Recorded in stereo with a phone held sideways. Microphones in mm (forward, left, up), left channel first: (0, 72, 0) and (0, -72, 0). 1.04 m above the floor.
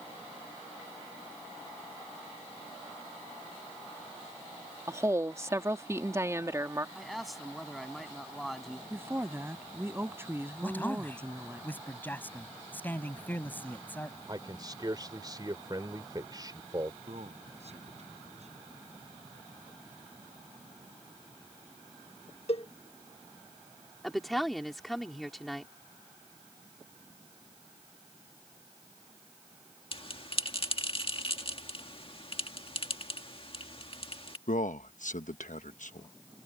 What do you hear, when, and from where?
4.9 s a woman speaking: 20° right (ahead or behind)
7.0 s a man speaking: centre (ahead or behind)
8.9 s a woman speaking: 15° right (ahead or behind)
10.6 s a man speaking: 15° left (ahead or behind)
14.3 s a man speaking: 30° right (ahead or behind)
17.1 s a man speaking: 55° right (ahead or behind)
22.5 s a cowbell: 45° left (ahead or behind)
24.0 s a woman speaking: centre (ahead or behind)
29.9 s a bell: 40° left (ahead or behind)
34.5 s a man speaking: 70° left (ahead or behind)